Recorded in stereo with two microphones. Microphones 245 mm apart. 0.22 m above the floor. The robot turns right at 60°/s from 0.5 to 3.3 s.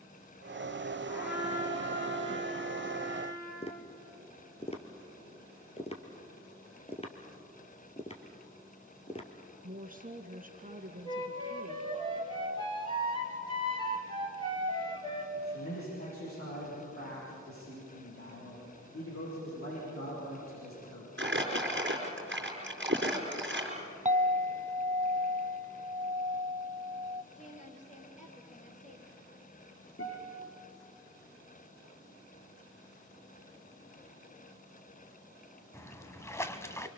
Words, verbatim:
More soldiers crowded into the cave. Tremendous exercise of the craft, the sea, and battle. He devotes his life godlike to this purpose. Can't understand everything I say.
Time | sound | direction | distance
1.1 | a trumpet | 20° right | 9.5 m
3.6 | tapping | 25° left (ahead or behind) | 1.9 m
9.6 | a woman speaking | 35° right (ahead or behind) | 2.5 m
11.1 | a flute | 20° left (ahead or behind) | 3.5 m
15.3 | a man speaking | 60° left (ahead or behind) | 10 m
21.2 | crumpling | 50° right (ahead or behind) | 4.5 m
24.1 | a clink | 30° right (ahead or behind) | 0.7 m
27.3 | a woman speaking | 30° left (ahead or behind) | 4.5 m
30.0 | a guitar | 60° left (ahead or behind) | 7 m
35.7 | a splash | 10° left (ahead or behind) | 1.2 m